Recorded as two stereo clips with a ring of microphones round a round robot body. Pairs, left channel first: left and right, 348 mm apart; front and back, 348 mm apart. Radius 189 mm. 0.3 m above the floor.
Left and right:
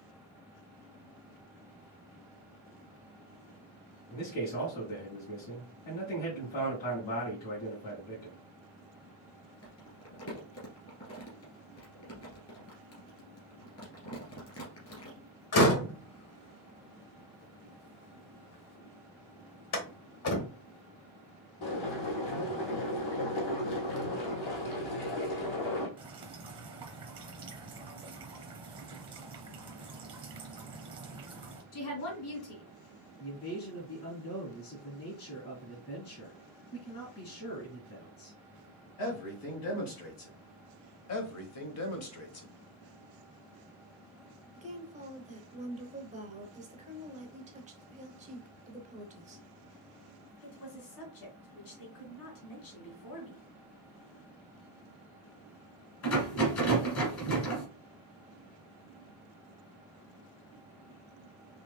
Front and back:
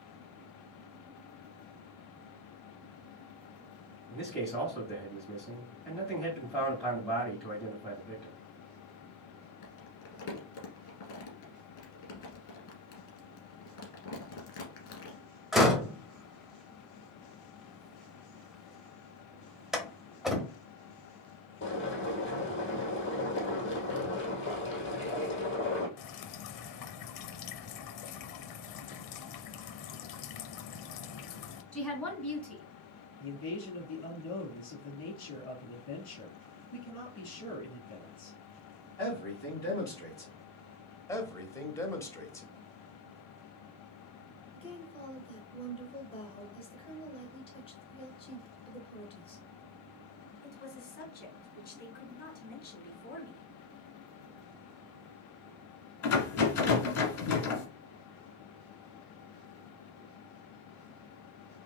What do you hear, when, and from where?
4.1 s a man speaking: 90° left, 2.5 m
9.6 s crumpling: 35° left, 2 m
15.5 s a door slam: 90° left, 1.0 m
21.6 s boiling: 60° left, 2 m
26.0 s dripping: 15° right, 0.6 m
31.7 s a woman speaking: 85° left, 3 m
33.2 s a man speaking: 35° left, 2.5 m
39.0 s a man speaking: 80° left, 2.5 m
41.1 s a man speaking: 80° left, 1.2 m
44.5 s a woman speaking: 55° right, 0.9 m
50.4 s a woman speaking: 60° left, 2.5 m
56.0 s a rattle: 40° left, 1.6 m